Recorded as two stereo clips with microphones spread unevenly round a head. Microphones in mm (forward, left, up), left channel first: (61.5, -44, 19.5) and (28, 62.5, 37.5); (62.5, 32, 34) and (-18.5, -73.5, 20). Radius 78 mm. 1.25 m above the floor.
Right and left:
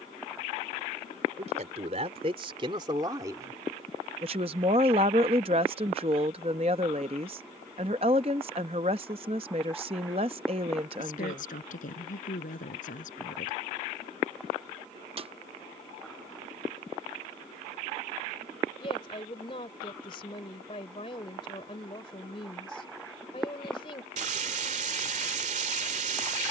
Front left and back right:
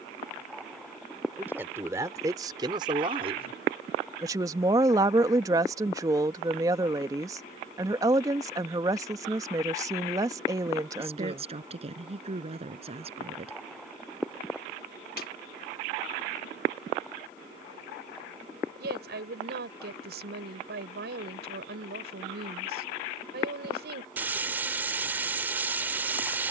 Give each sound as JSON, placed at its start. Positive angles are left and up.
{"t": 1.4, "sound": "a man speaking", "azimuth_deg": 155}
{"t": 4.2, "sound": "a woman speaking", "azimuth_deg": 160}
{"t": 11.0, "sound": "a woman speaking", "azimuth_deg": -80}
{"t": 15.2, "sound": "a snare drum", "azimuth_deg": 70}
{"t": 18.8, "sound": "a woman speaking", "azimuth_deg": -135}
{"t": 24.2, "sound": "frying", "azimuth_deg": 150}